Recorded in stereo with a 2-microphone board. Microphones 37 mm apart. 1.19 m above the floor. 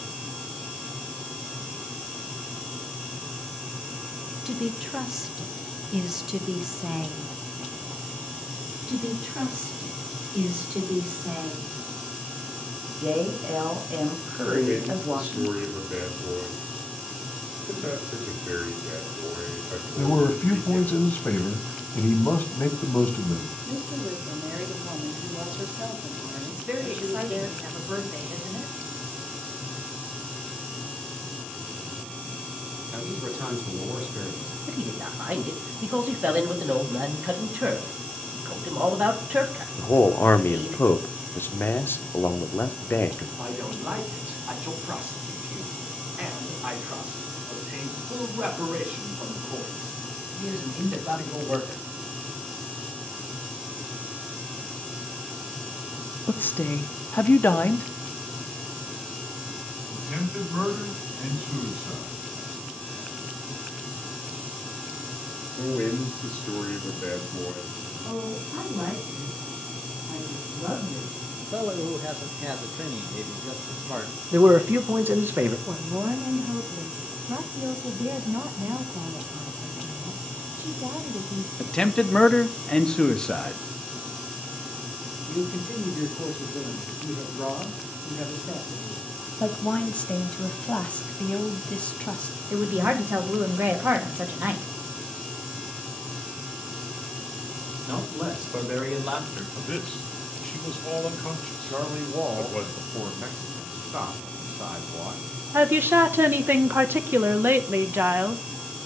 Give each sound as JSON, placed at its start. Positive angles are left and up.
{"t": 4.5, "sound": "a woman speaking", "side_deg": -10, "distance_m": 0.9}
{"t": 8.9, "sound": "a woman speaking", "side_deg": -40, "distance_m": 3.5}
{"t": 13.0, "sound": "a woman speaking", "side_deg": -55, "distance_m": 1.8}
{"t": 14.5, "sound": "a man speaking", "side_deg": -40, "distance_m": 2.5}
{"t": 20.0, "sound": "a man speaking", "side_deg": 45, "distance_m": 0.8}
{"t": 23.6, "sound": "a woman speaking", "side_deg": -30, "distance_m": 1.4}
{"t": 26.5, "sound": "a woman speaking", "side_deg": -40, "distance_m": 2.0}
{"t": 32.9, "sound": "a man speaking", "side_deg": -40, "distance_m": 3.0}
{"t": 34.7, "sound": "a man speaking", "side_deg": -45, "distance_m": 1.7}
{"t": 39.8, "sound": "a man speaking", "side_deg": 70, "distance_m": 0.6}
{"t": 43.4, "sound": "a man speaking", "side_deg": -35, "distance_m": 2.0}
{"t": 50.4, "sound": "a man speaking", "side_deg": -35, "distance_m": 4.5}
{"t": 56.3, "sound": "a woman speaking", "side_deg": 55, "distance_m": 0.5}
{"t": 59.9, "sound": "a man speaking", "side_deg": -25, "distance_m": 2.0}
{"t": 65.6, "sound": "a man speaking", "side_deg": 15, "distance_m": 1.3}
{"t": 68.0, "sound": "a woman speaking", "side_deg": -55, "distance_m": 2.5}
{"t": 71.4, "sound": "a man speaking", "side_deg": -40, "distance_m": 0.6}
{"t": 74.3, "sound": "a man speaking", "side_deg": -70, "distance_m": 0.7}
{"t": 75.7, "sound": "a woman speaking", "side_deg": -75, "distance_m": 1.2}
{"t": 81.6, "sound": "a man speaking", "side_deg": 15, "distance_m": 0.5}
{"t": 85.3, "sound": "a man speaking", "side_deg": 0, "distance_m": 1.8}
{"t": 89.4, "sound": "a woman speaking", "side_deg": 30, "distance_m": 0.9}
{"t": 92.5, "sound": "a woman speaking", "side_deg": -60, "distance_m": 1.3}
{"t": 97.9, "sound": "a man speaking", "side_deg": -25, "distance_m": 2.5}
{"t": 99.5, "sound": "a man speaking", "side_deg": 10, "distance_m": 1.1}
{"t": 101.6, "sound": "a man speaking", "side_deg": -40, "distance_m": 0.9}
{"t": 105.5, "sound": "a woman speaking", "side_deg": -80, "distance_m": 0.6}